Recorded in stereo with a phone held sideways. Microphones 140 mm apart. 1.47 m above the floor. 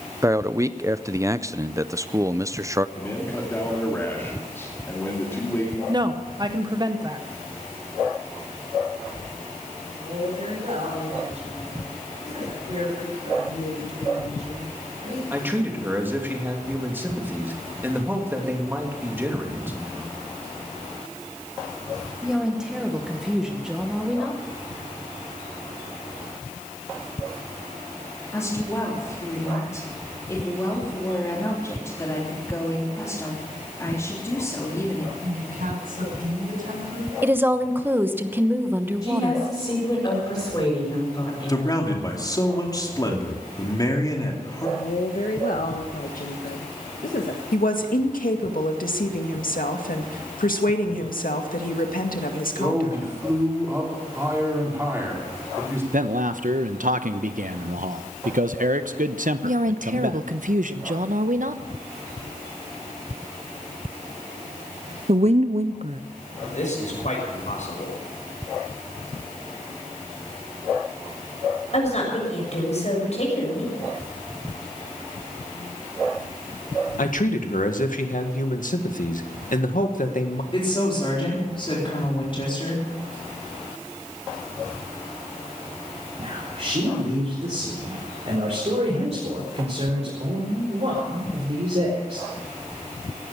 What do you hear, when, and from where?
0.2 s a man speaking: 20° right (ahead or behind), 0.5 m
3.0 s a man speaking: 15° left (ahead or behind), 2.5 m
5.9 s a woman speaking: 30° right (ahead or behind), 0.9 m
10.0 s a woman speaking: 50° right (ahead or behind), 9.5 m
15.3 s a man speaking: 15° right (ahead or behind), 2.5 m
22.2 s a woman speaking: 5° right (ahead or behind), 1.6 m
28.3 s a woman speaking: 20° left (ahead or behind), 3.5 m
35.2 s a woman speaking: 85° right, 9.5 m
37.2 s a woman speaking: 15° right (ahead or behind), 1.0 m
39.0 s a woman speaking: 25° left (ahead or behind), 8 m
41.5 s a man speaking: 30° left (ahead or behind), 2.5 m
44.8 s a woman speaking: 80° left, 1.5 m
47.5 s a woman speaking: 85° left, 2 m
52.6 s a man speaking: 20° right (ahead or behind), 5 m
55.9 s a man speaking: 70° right (ahead or behind), 0.9 m
59.4 s a woman speaking: 70° right (ahead or behind), 0.9 m
65.1 s a woman speaking: 50° right (ahead or behind), 0.6 m
66.4 s a man speaking: 60° left (ahead or behind), 6.5 m
71.7 s a woman speaking: 50° left (ahead or behind), 7 m
77.0 s a man speaking: 70° left (ahead or behind), 1.7 m
80.5 s a woman speaking: 35° left (ahead or behind), 4.5 m
86.2 s a man speaking: 55° right (ahead or behind), 4.5 m